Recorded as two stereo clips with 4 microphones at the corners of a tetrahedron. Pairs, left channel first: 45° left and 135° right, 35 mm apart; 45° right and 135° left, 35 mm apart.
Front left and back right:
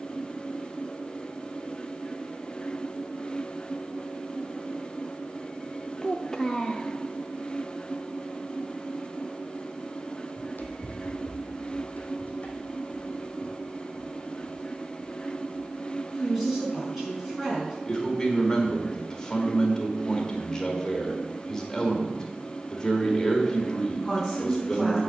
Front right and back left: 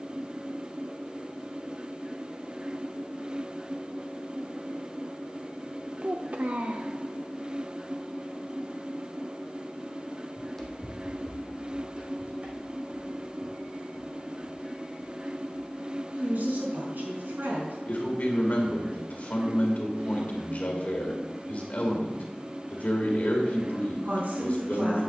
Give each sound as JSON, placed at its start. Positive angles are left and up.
{"t": 6.0, "sound": "a child speaking", "azimuth_deg": 120, "distance_m": 0.5}
{"t": 10.4, "sound": "running footsteps", "azimuth_deg": 25, "distance_m": 1.2}
{"t": 16.1, "sound": "a woman speaking", "azimuth_deg": 140, "distance_m": 4.0}
{"t": 17.9, "sound": "a man speaking", "azimuth_deg": -20, "distance_m": 1.9}
{"t": 24.0, "sound": "a woman speaking", "azimuth_deg": 145, "distance_m": 3.5}